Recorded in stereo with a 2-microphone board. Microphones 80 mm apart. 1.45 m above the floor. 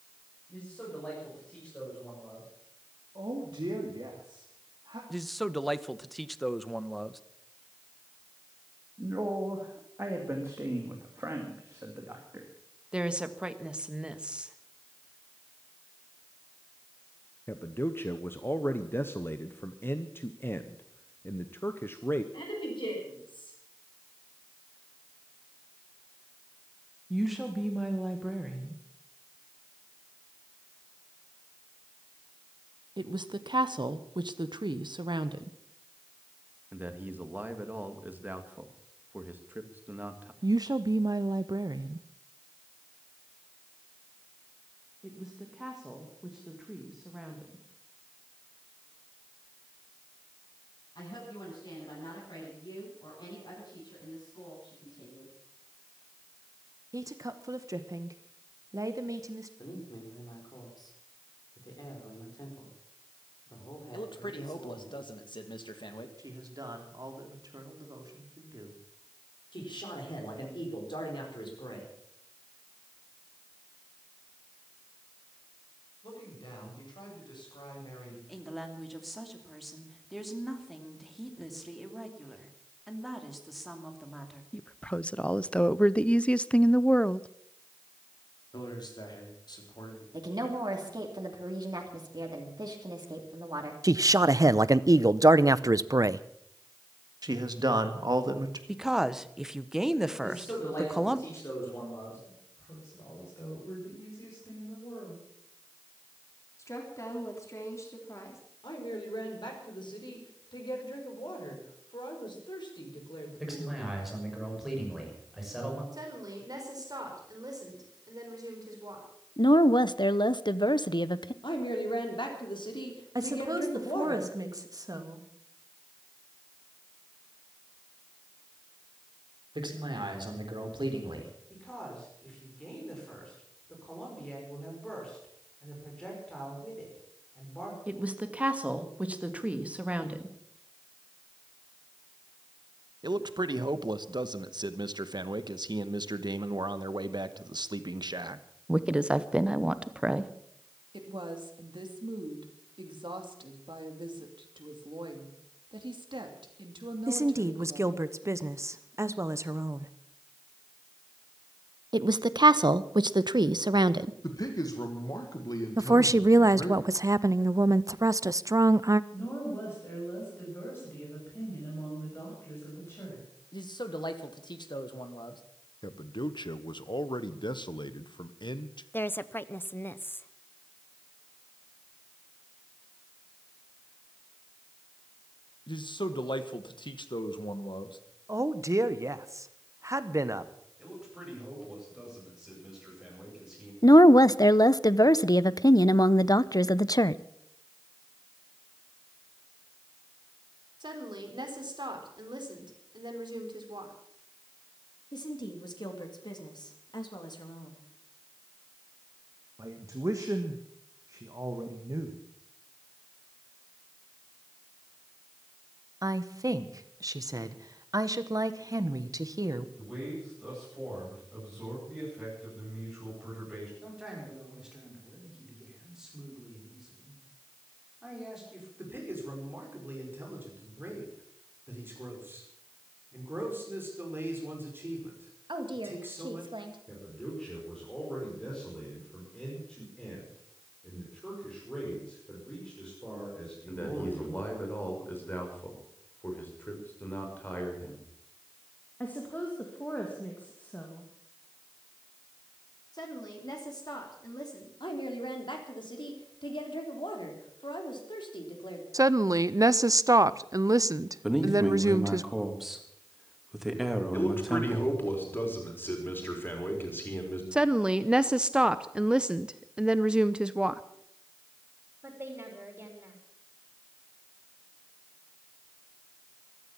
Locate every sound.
0.5 s a man speaking: 15° left (ahead or behind), 7 m
3.1 s a man speaking: 70° right (ahead or behind), 2.5 m
5.1 s a man speaking: centre (ahead or behind), 0.8 m
9.0 s a man speaking: 35° right (ahead or behind), 2 m
12.9 s a woman speaking: 15° right (ahead or behind), 1.3 m
17.5 s a man speaking: 30° left (ahead or behind), 0.8 m
22.3 s a woman speaking: 85° left, 6.5 m
27.1 s a woman speaking: centre (ahead or behind), 1.7 m
33.0 s a woman speaking: 75° right (ahead or behind), 0.9 m
36.7 s a man speaking: 25° right (ahead or behind), 1.8 m
40.4 s a woman speaking: 55° right (ahead or behind), 0.5 m
45.0 s a woman speaking: 5° right (ahead or behind), 2 m
51.0 s a woman speaking: 55° left (ahead or behind), 9.5 m
56.9 s a woman speaking: 45° right (ahead or behind), 1.0 m
59.6 s a man speaking: 55° left (ahead or behind), 5 m
63.9 s a man speaking: 85° left, 2 m
66.2 s a man speaking: 55° right (ahead or behind), 3.5 m
69.5 s a man speaking: 75° left (ahead or behind), 4.5 m
76.0 s a man speaking: 70° left (ahead or behind), 7.5 m
78.3 s a woman speaking: centre (ahead or behind), 2.5 m
84.5 s a woman speaking: 15° left (ahead or behind), 0.5 m
88.5 s a man speaking: 65° left (ahead or behind), 4.5 m
90.1 s a woman speaking: 60° right (ahead or behind), 2.5 m
93.8 s a man speaking: 50° right (ahead or behind), 0.6 m
97.2 s a man speaking: 60° right (ahead or behind), 1.7 m
98.7 s a woman speaking: 5° right (ahead or behind), 0.9 m
100.2 s a man speaking: 35° left (ahead or behind), 5.5 m
102.3 s a woman speaking: 45° left (ahead or behind), 7 m
106.6 s a woman speaking: 40° left (ahead or behind), 3.5 m
108.6 s a woman speaking: 75° left (ahead or behind), 4.5 m
113.4 s a man speaking: 5° right (ahead or behind), 6.5 m
115.9 s a woman speaking: 55° right (ahead or behind), 4.5 m
119.4 s a woman speaking: 70° left (ahead or behind), 0.7 m
121.4 s a woman speaking: 85° left, 3.5 m
123.2 s a woman speaking: 50° right (ahead or behind), 2.5 m
129.6 s a man speaking: 75° right (ahead or behind), 3.5 m
131.5 s a woman speaking: 10° left (ahead or behind), 6 m
137.9 s a woman speaking: 20° right (ahead or behind), 1.7 m
143.0 s a man speaking: 65° right (ahead or behind), 1.0 m
148.7 s a woman speaking: 15° right (ahead or behind), 0.9 m
150.9 s a woman speaking: 90° right, 2.5 m
157.1 s a woman speaking: 35° right (ahead or behind), 0.9 m
161.9 s a woman speaking: 65° right (ahead or behind), 0.7 m
164.2 s a man speaking: 50° left (ahead or behind), 1.8 m
165.8 s a woman speaking: 45° right (ahead or behind), 0.5 m
169.1 s a woman speaking: 30° left (ahead or behind), 6.5 m
173.5 s a man speaking: 70° left (ahead or behind), 1.5 m
175.8 s a man speaking: 75° left (ahead or behind), 1.0 m
178.9 s a woman speaking: 25° left (ahead or behind), 0.7 m
185.7 s a man speaking: 85° left, 1.2 m
188.3 s a man speaking: 40° right (ahead or behind), 1.0 m
190.8 s a man speaking: 10° right (ahead or behind), 9 m
193.8 s a woman speaking: 50° left (ahead or behind), 0.5 m
200.8 s a woman speaking: 75° right (ahead or behind), 3.5 m
205.1 s a woman speaking: 65° left (ahead or behind), 3 m
209.6 s a man speaking: 45° right (ahead or behind), 1.5 m
216.0 s a woman speaking: 50° right (ahead or behind), 1.1 m
219.8 s a man speaking: 5° right (ahead or behind), 8.5 m
223.8 s a man speaking: 10° right (ahead or behind), 5.5 m
228.8 s a man speaking: 30° right (ahead or behind), 5.5 m
235.5 s a woman speaking: 90° right, 2 m
236.9 s a man speaking: 10° left (ahead or behind), 6 m
243.7 s a man speaking: 25° left (ahead or behind), 5 m
249.0 s a woman speaking: 20° left (ahead or behind), 2.5 m
252.9 s a woman speaking: 55° left (ahead or behind), 3 m
254.8 s a woman speaking: 85° left, 3.5 m
258.9 s a woman speaking: 45° right (ahead or behind), 0.6 m
261.2 s a man speaking: 5° right (ahead or behind), 2.5 m
264.1 s a man speaking: 30° left (ahead or behind), 4.5 m
267.5 s a woman speaking: 15° right (ahead or behind), 0.6 m
272.0 s a woman speaking: 35° right (ahead or behind), 3.5 m